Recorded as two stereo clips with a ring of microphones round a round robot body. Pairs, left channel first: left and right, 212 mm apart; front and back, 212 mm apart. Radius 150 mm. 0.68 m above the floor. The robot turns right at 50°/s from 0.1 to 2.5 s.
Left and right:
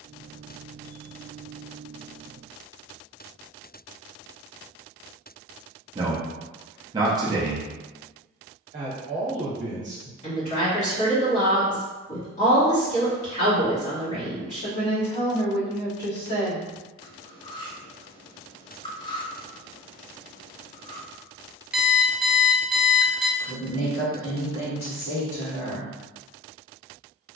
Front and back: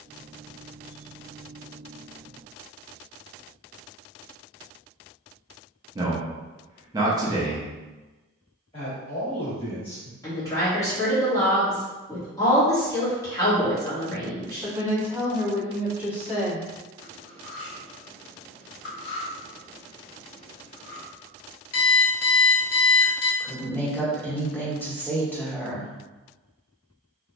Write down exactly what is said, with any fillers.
No, not today. And the drivers herded the logs with all the skill of cowboys on the range. I'm going to tell her what you have just said. Couldn't make up anything to say to her.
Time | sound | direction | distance
6.0 | a man speaking | 135° right | 0.5 m
8.7 | a man speaking | 60° right | 1.1 m
10.2 | a woman speaking | 65° left | 1.2 m
14.6 | a woman speaking | 100° left | 1.3 m
17.0 | cutlery clinking | 25° left | 1.4 m
21.7 | an alarm clock | 5° right | 1.0 m
23.4 | a woman speaking | 80° left | 1.4 m